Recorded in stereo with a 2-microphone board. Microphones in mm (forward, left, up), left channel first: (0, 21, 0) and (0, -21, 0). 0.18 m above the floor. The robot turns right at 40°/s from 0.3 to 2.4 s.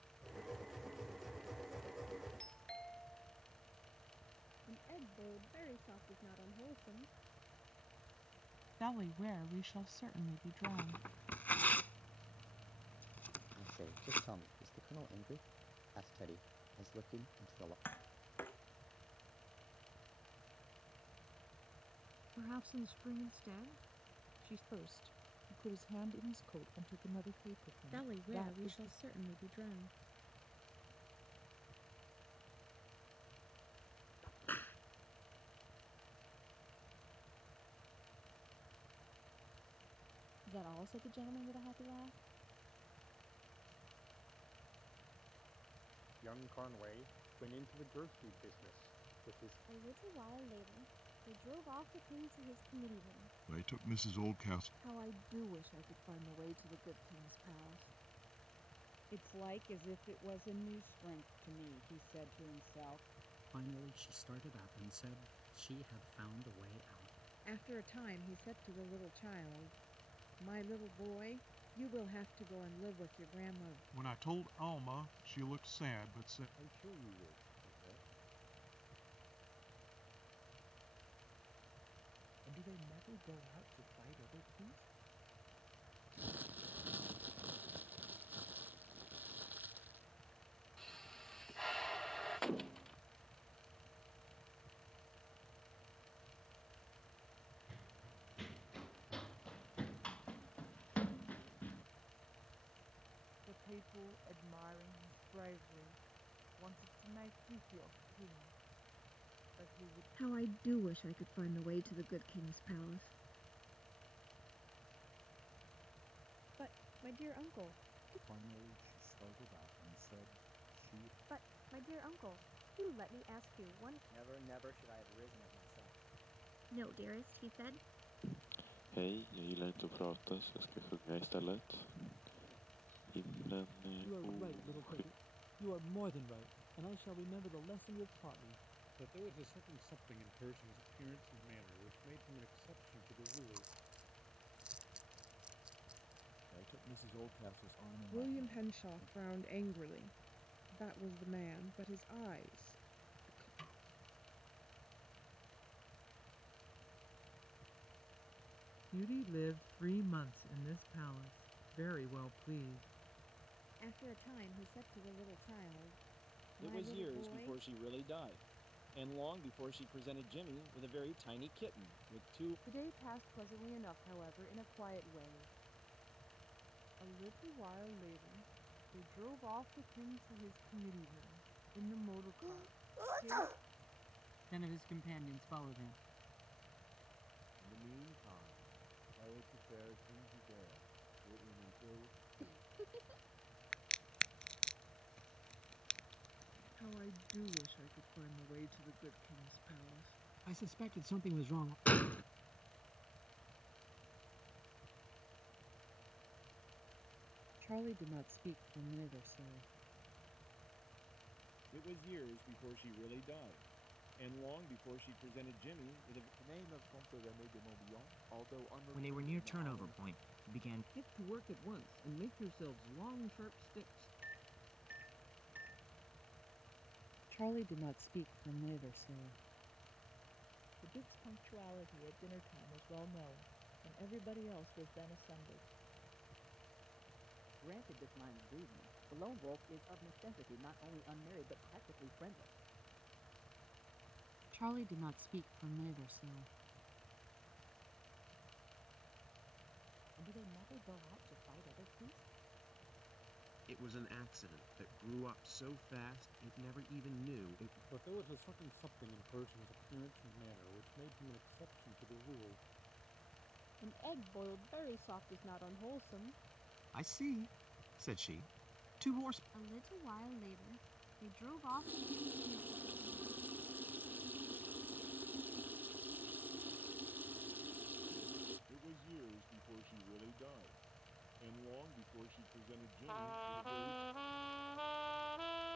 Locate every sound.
2.4 s a doorbell: 20° left (ahead or behind)
4.7 s a woman speaking: 65° left (ahead or behind)
8.8 s a woman speaking: 5° left (ahead or behind)
10.6 s tearing paper: 50° left (ahead or behind)
13.6 s a man speaking: 10° right (ahead or behind)
17.9 s tapping: 55° left (ahead or behind)
22.4 s a woman speaking: 35° right (ahead or behind)
24.7 s a woman speaking: 10° left (ahead or behind)
27.9 s a woman speaking: 20° right (ahead or behind)
34.2 s a crack: 55° left (ahead or behind)
40.5 s a woman speaking: 15° right (ahead or behind)
46.2 s a man speaking: 30° left (ahead or behind)
49.7 s a woman speaking: 75° right (ahead or behind)
53.5 s a man speaking: 20° left (ahead or behind)
54.8 s a woman speaking: 45° right (ahead or behind)
59.1 s a woman speaking: 55° left (ahead or behind)
63.5 s a man speaking: 15° right (ahead or behind)
67.5 s a woman speaking: 35° left (ahead or behind)
73.9 s a man speaking: 15° left (ahead or behind)
76.6 s a man speaking: 35° left (ahead or behind)
82.5 s a man speaking: 65° right (ahead or behind)
86.1 s crumpling: 45° right (ahead or behind)
90.8 s a pop: 10° left (ahead or behind)
97.7 s running footsteps: 5° right (ahead or behind); by 101.8 s 45° left (ahead or behind)
103.5 s a woman speaking: 45° right (ahead or behind)
110.2 s a woman speaking: 35° left (ahead or behind)
116.6 s a woman speaking: 45° right (ahead or behind)
118.3 s a man speaking: 80° right
121.3 s a woman speaking: 85° right
124.1 s a man speaking: 10° right (ahead or behind)
126.7 s a woman speaking: 50° right (ahead or behind)
128.2 s singing: 70° left (ahead or behind)
134.0 s a man speaking: 50° left (ahead or behind)
139.0 s a man speaking: 20° right (ahead or behind)
143.2 s chewing: 25° right (ahead or behind)
146.5 s a man speaking: 70° left (ahead or behind)
148.1 s a woman speaking: 25° left (ahead or behind)
153.6 s a snare drum: 10° left (ahead or behind)
158.9 s a woman speaking: 55° left (ahead or behind)
163.8 s a woman speaking: 60° left (ahead or behind)
166.6 s a man speaking: 5° right (ahead or behind)
172.7 s a woman speaking: 60° left (ahead or behind)
177.0 s a woman speaking: 80° right
182.4 s a sneeze: 80° right
184.5 s a man speaking: 20° left (ahead or behind)
187.6 s a man speaking: 45° right (ahead or behind)
192.4 s a giggle: 40° right (ahead or behind)
193.7 s a crack: 20° left (ahead or behind)
196.8 s a woman speaking: 40° left (ahead or behind)
200.5 s a man speaking: 10° left (ahead or behind)
201.8 s a gunshot: 40° left (ahead or behind)
207.6 s a woman speaking: 65° right (ahead or behind)
211.7 s a man speaking: 55° left (ahead or behind)
216.4 s a man speaking: 5° right (ahead or behind)
218.9 s a man speaking: 5° left (ahead or behind)
220.9 s a woman speaking: 20° left (ahead or behind)
224.2 s a microwave: 45° right (ahead or behind)
227.3 s a woman speaking: 65° left (ahead or behind)
230.8 s a woman speaking: 55° left (ahead or behind)
237.6 s a man speaking: 45° right (ahead or behind)
244.5 s a woman speaking: 45° right (ahead or behind)
250.2 s a man speaking: 20° right (ahead or behind)
253.7 s a man speaking: 10° right (ahead or behind)
257.9 s a man speaking: 65° left (ahead or behind)
263.8 s a woman speaking: 80° left
266.9 s a man speaking: 15° right (ahead or behind)
269.5 s a woman speaking: 30° left (ahead or behind)
271.7 s a running tap: 50° right (ahead or behind)
278.7 s a man speaking: 40° right (ahead or behind)
283.1 s a trumpet: centre (ahead or behind)